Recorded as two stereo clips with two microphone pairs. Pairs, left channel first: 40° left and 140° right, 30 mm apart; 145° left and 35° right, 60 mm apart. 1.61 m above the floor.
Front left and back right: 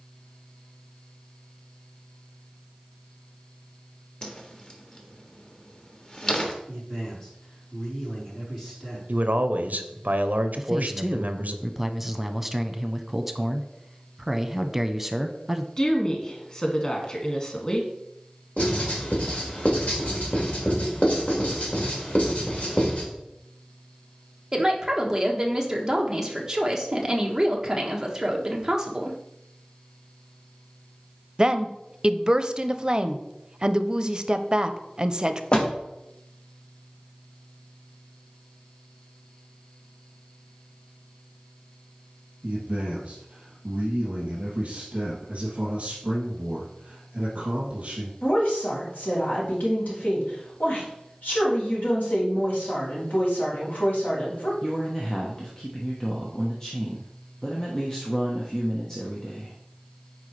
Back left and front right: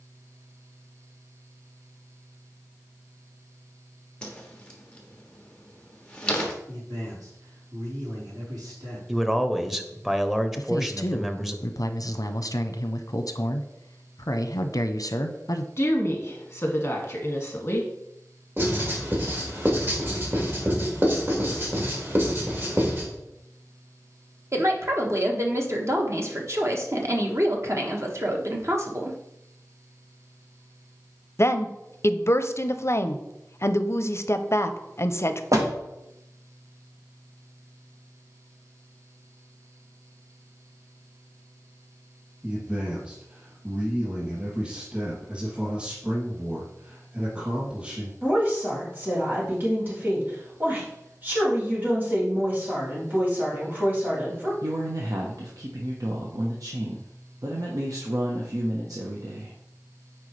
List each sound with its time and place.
4.2 s a whoosh: 80° left, 1.3 m
6.7 s a man speaking: 45° right, 4 m
9.1 s a man speaking: 120° right, 0.7 m
10.6 s a man speaking: 140° left, 0.7 m
15.8 s a woman speaking: 95° left, 2 m
18.6 s writing: 15° left, 2.5 m
24.5 s a woman speaking: 70° right, 1.3 m
31.4 s a woman speaking: 170° left, 0.6 m
35.5 s a door slam: 15° right, 1.3 m
42.4 s a man speaking: 105° right, 2.5 m
48.2 s a woman speaking: 20° left, 3.5 m
54.6 s a man speaking: 30° right, 1.1 m